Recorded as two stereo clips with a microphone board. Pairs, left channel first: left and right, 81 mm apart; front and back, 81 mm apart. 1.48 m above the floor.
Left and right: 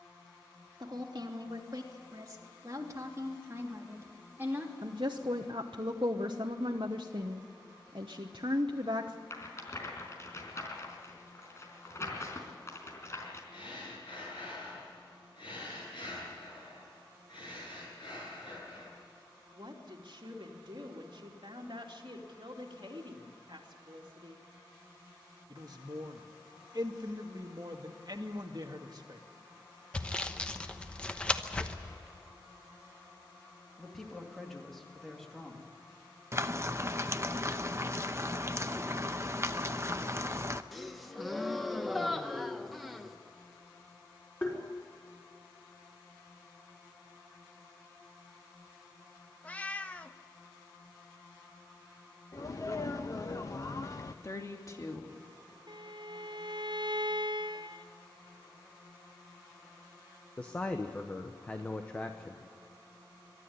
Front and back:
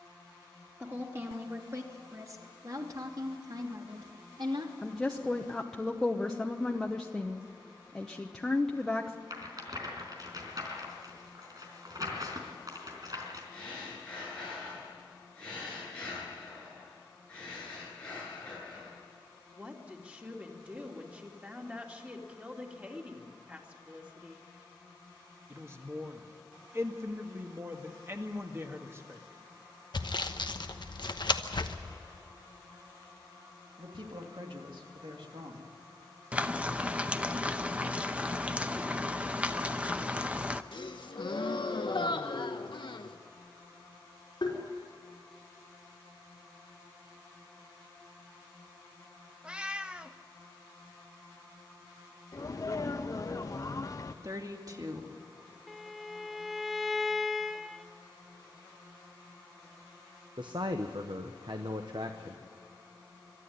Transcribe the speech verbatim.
The whole family were quick, brisk, loud talking, kind hearted, and not. I'm just going out to look over some of my mother's things. And she turned to the back. What did Shuin do when she found out she had killed Acadian? Asked Felicity. It was more, infinitely more than anyone there had expected. The people are credulous, but they are strong. Thirty-two. Society for her had no attraction.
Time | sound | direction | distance
0.8 | a woman speaking | 120° right | 3 m
4.8 | a woman speaking | 85° right | 1.0 m
9.3 | a rattle | 140° left | 4 m
13.5 | breathing | 75° left | 9.5 m
19.5 | a woman speaking | 110° right | 2.5 m
25.5 | a man speaking | 125° right | 1.8 m
29.9 | sawing | 15° left | 1.0 m
33.8 | a man speaking | 175° left | 2.5 m
36.3 | frying | 115° right | 0.7 m
40.7 | a gasp | straight ahead | 1.1 m
44.4 | tapping | 25° left | 4.5 m
49.4 | a cat meowing | 125° left | 0.7 m
52.3 | a sneeze | 45° left | 0.7 m
54.2 | a woman speaking | 140° left | 2.5 m
55.7 | a violin | 90° right | 0.5 m
60.4 | a man speaking | 165° left | 1.1 m